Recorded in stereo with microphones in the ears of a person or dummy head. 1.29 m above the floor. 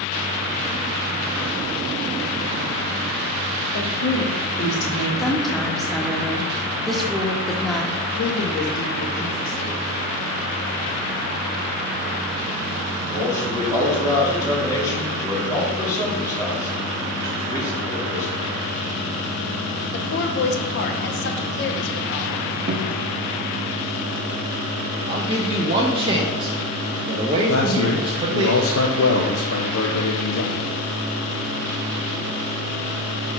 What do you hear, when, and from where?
3.7 s a woman speaking: 60° left (ahead or behind), 2.5 m
5.2 s a woman speaking: 5° left (ahead or behind), 1.0 m
8.1 s a woman speaking: 65° left (ahead or behind), 2 m
13.1 s a man speaking: 20° left (ahead or behind), 3 m
19.9 s a woman speaking: 55° left (ahead or behind), 1.0 m
22.7 s a guitar: 45° right (ahead or behind), 0.9 m
25.1 s a man speaking: 25° right (ahead or behind), 1.0 m
27.5 s a man speaking: 75° left (ahead or behind), 0.8 m